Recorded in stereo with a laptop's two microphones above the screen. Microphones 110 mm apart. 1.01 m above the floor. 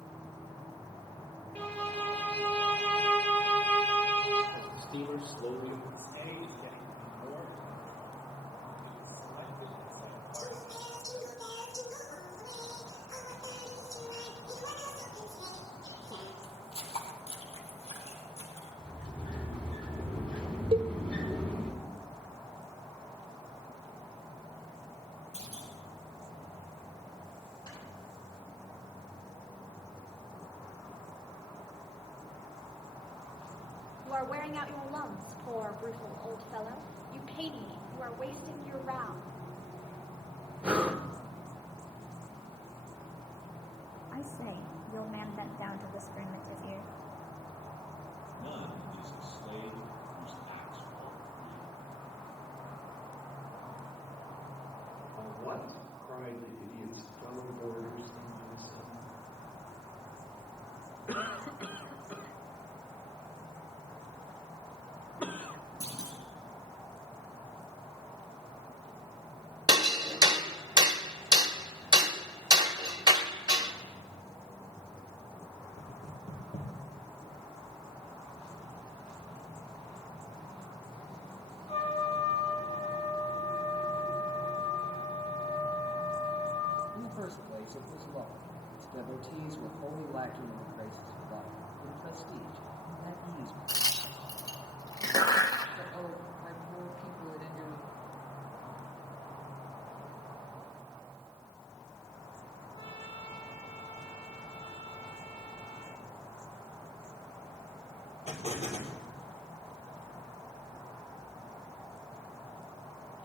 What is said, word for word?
Steamer slowly. Stage is getting more. Selected You are wearing out your lungs, poor, brutal old fellow. You pay me. You are wasting your round. I say, the old man bent down to whisper in Winter's ear. None is a slave whose acts fall free. On what? Cried the idiot's fellow boarders in unison. Place, it was law. Its devotees were wholly lacking in the graces of life, in prestige, and ease. But oh, my poor people at India.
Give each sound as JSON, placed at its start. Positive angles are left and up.
{"t": 1.6, "sound": "a violin", "side_deg": 15, "distance_m": 4.5}
{"t": 4.5, "sound": "a man speaking", "side_deg": 45, "distance_m": 3.5}
{"t": 5.9, "sound": "a man speaking", "side_deg": 25, "distance_m": 5.0}
{"t": 10.3, "sound": "singing", "side_deg": 35, "distance_m": 3.5}
{"t": 16.4, "sound": "footsteps", "side_deg": 55, "distance_m": 1.8}
{"t": 18.8, "sound": "a sliding door", "side_deg": 10, "distance_m": 4.0}
{"t": 20.7, "sound": "a cowbell", "side_deg": -50, "distance_m": 0.7}
{"t": 25.3, "sound": "a clunk", "side_deg": 85, "distance_m": 8.0}
{"t": 27.7, "sound": "snoring", "side_deg": 45, "distance_m": 7.0}
{"t": 34.0, "sound": "a woman speaking", "side_deg": -10, "distance_m": 0.7}
{"t": 40.6, "sound": "breathing", "side_deg": -10, "distance_m": 0.8}
{"t": 44.1, "sound": "a woman speaking", "side_deg": 25, "distance_m": 0.8}
{"t": 48.3, "sound": "a man speaking", "side_deg": 75, "distance_m": 4.5}
{"t": 55.1, "sound": "a woman speaking", "side_deg": 15, "distance_m": 4.5}
{"t": 61.1, "sound": "a cough", "side_deg": 15, "distance_m": 0.9}
{"t": 65.8, "sound": "a clunk", "side_deg": 30, "distance_m": 8.0}
{"t": 69.7, "sound": "hammering", "side_deg": -40, "distance_m": 0.9}
{"t": 75.8, "sound": "knocking", "side_deg": 80, "distance_m": 1.7}
{"t": 81.7, "sound": "a trumpet", "side_deg": 80, "distance_m": 3.5}
{"t": 86.9, "sound": "a man speaking", "side_deg": -40, "distance_m": 1.0}
{"t": 93.7, "sound": "a crack", "side_deg": 35, "distance_m": 1.0}
{"t": 95.8, "sound": "a woman speaking", "side_deg": -5, "distance_m": 1.7}
{"t": 102.7, "sound": "a trumpet", "side_deg": 55, "distance_m": 1.4}
{"t": 108.3, "sound": "an explosion", "side_deg": 75, "distance_m": 2.5}